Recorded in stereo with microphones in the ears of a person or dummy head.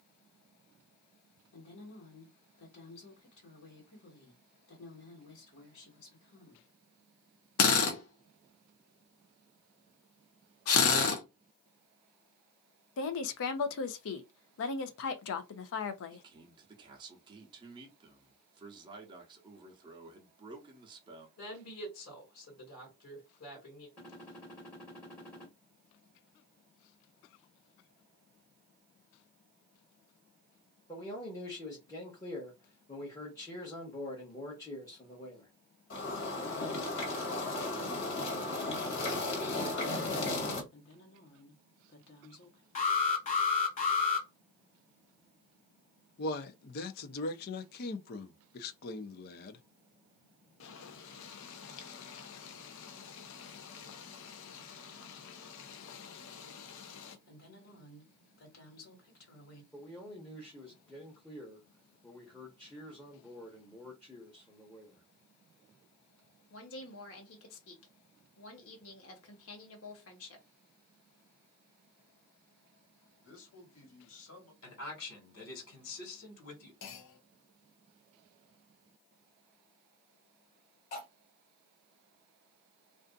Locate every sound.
1.5 s a woman speaking: 80° left, 1.4 m
7.6 s a drill: 65° left (ahead or behind), 0.7 m
13.0 s a woman speaking: 70° left (ahead or behind), 0.6 m
16.1 s a man speaking: 20° right (ahead or behind), 0.7 m
21.4 s a woman speaking: 80° left, 1.7 m
24.0 s a gunshot: 5° left (ahead or behind), 1.1 m
30.9 s a man speaking: 20° left (ahead or behind), 0.9 m
35.9 s a zipper: 70° left (ahead or behind), 1.4 m
40.7 s a woman speaking: 60° left (ahead or behind), 1.0 m
42.8 s an alarm: 40° left (ahead or behind), 0.7 m
46.2 s a man speaking: 55° left (ahead or behind), 0.5 m
50.6 s boiling: 70° left (ahead or behind), 0.7 m
57.3 s a woman speaking: 80° left, 1.6 m
59.7 s a man speaking: 5° left (ahead or behind), 0.7 m
66.5 s a woman speaking: 70° left (ahead or behind), 1.1 m
73.2 s a man speaking: 80° left, 1.7 m
74.6 s a man speaking: 80° left, 1.7 m
76.8 s a clunk: 75° left (ahead or behind), 0.7 m
80.9 s cutlery clinking: 45° left (ahead or behind), 0.9 m